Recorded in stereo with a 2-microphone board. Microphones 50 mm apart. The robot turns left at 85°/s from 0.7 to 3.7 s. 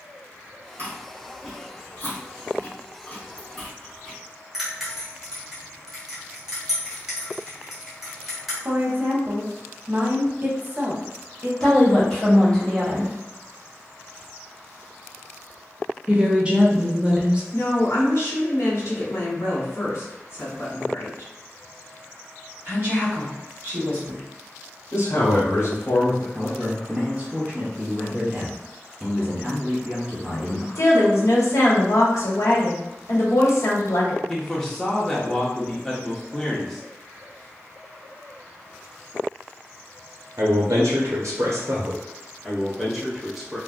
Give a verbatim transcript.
For example, mind itself. It teleworked from one to the other. He very gently let him... No, I'm sure you managed to get my umbrella first, said Button Bright. And Jackal, she whispered. This, however, is a form of the... However, the man's fortunately weathered out. He was entirely preoccupied in... Still, there was no sound of ox or wagon, and the voice sounded like it. He foresaw that walk with the utmost clearness. I will venture to express the hope. I will venture to express...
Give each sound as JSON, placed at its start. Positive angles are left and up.
{"t": 0.8, "sound": "chewing", "side_deg": -55, "distance_m": 1.5}
{"t": 4.5, "sound": "a bell", "side_deg": -5, "distance_m": 1.4}
{"t": 8.7, "sound": "a woman speaking", "side_deg": -35, "distance_m": 0.6}
{"t": 11.6, "sound": "a woman speaking", "side_deg": 10, "distance_m": 1.3}
{"t": 16.1, "sound": "a woman speaking", "side_deg": -20, "distance_m": 0.7}
{"t": 17.5, "sound": "a woman speaking", "side_deg": 70, "distance_m": 1.2}
{"t": 22.6, "sound": "a woman speaking", "side_deg": -45, "distance_m": 1.5}
{"t": 24.9, "sound": "a man speaking", "side_deg": 65, "distance_m": 1.1}
{"t": 26.4, "sound": "a man speaking", "side_deg": -20, "distance_m": 0.8}
{"t": 30.8, "sound": "a woman speaking", "side_deg": 85, "distance_m": 1.0}
{"t": 34.3, "sound": "a man speaking", "side_deg": 10, "distance_m": 0.6}
{"t": 40.4, "sound": "a man speaking", "side_deg": -75, "distance_m": 0.5}
{"t": 42.4, "sound": "a man speaking", "side_deg": -5, "distance_m": 1.3}